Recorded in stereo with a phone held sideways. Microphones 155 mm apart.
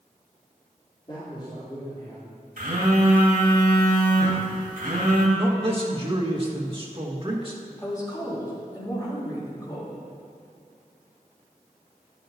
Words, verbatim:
That was what would have happened. Not less injurious than strong drinks, I was cold and more hungry than cold.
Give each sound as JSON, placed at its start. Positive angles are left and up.
{"t": 1.1, "sound": "a man speaking", "side_deg": 40, "distance_m": 3.5}
{"t": 2.6, "sound": "a phone buzzing", "side_deg": -70, "distance_m": 3.0}
{"t": 5.3, "sound": "a man speaking", "side_deg": -40, "distance_m": 1.7}
{"t": 7.8, "sound": "a woman speaking", "side_deg": 25, "distance_m": 3.5}